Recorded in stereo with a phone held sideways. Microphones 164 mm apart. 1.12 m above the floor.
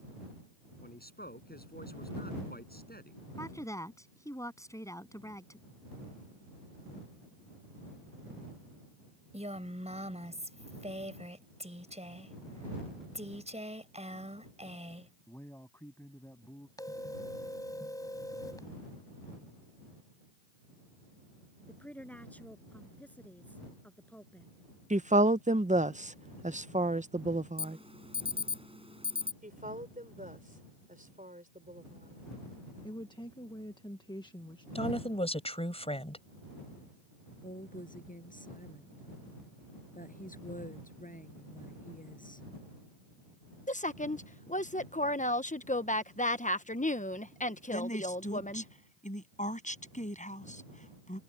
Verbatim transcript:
When he spoke, his voice was not quite steady. After that, he walked straight out to brag to... Your mama's favorite D J. D J L A. When y'all creep into that bull... The preternatural pompicities of the pulpit. She followed them thus as far as the boulevard. She followed them thus as far as the boulevard. It would take away a temptation which... Jonathan was a true friend. Old was again silent, but his words rang in my ears. The second was that Coronel should go back that afternoon and kill the old woman. In the arched gatehouse,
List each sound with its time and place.
0.8 s a man speaking: 90° left
3.4 s a woman speaking: 20° left (ahead or behind)
9.3 s a woman speaking: 45° right (ahead or behind)
15.3 s a man speaking: 15° left (ahead or behind)
16.8 s a phone ringing: 25° left (ahead or behind)
21.7 s a woman speaking: 10° left (ahead or behind)
24.9 s a woman speaking: 50° right (ahead or behind)
27.6 s an alarm: 35° right (ahead or behind)
29.4 s a woman speaking: 60° right (ahead or behind)
32.8 s a woman speaking: 30° left (ahead or behind)
34.8 s a woman speaking: 40° left (ahead or behind)
37.4 s a woman speaking: 60° left (ahead or behind)
43.7 s a woman speaking: 55° left (ahead or behind)
47.7 s a woman speaking: 50° left (ahead or behind)